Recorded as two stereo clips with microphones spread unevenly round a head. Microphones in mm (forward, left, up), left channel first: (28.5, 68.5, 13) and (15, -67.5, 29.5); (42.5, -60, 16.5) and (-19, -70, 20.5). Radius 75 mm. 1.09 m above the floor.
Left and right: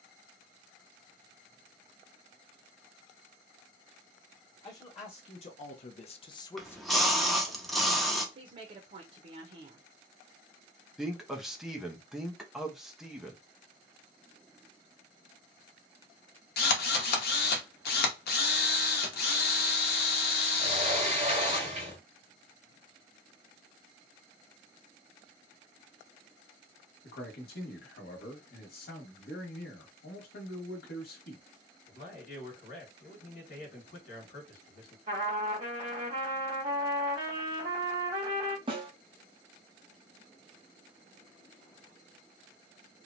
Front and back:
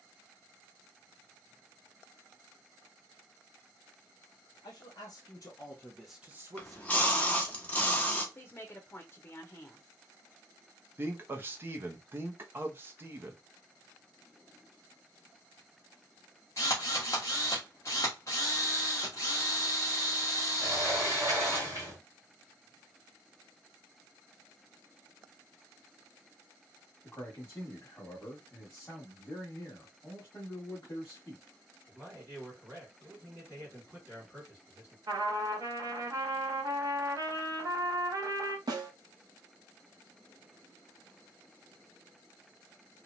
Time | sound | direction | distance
4.6 | a man speaking | 40° left | 1.0 m
6.6 | a splash | 15° left | 0.7 m
8.3 | a woman speaking | 50° right | 0.6 m
11.0 | a man speaking | 165° left | 0.6 m
16.6 | a drill | 80° left | 0.9 m
20.6 | a sliding door | 145° right | 1.6 m
27.0 | a man speaking | 85° left | 1.2 m
31.9 | a man speaking | 105° left | 1.3 m
35.1 | a trumpet | 150° right | 1.6 m
38.7 | a snare drum | 155° right | 0.7 m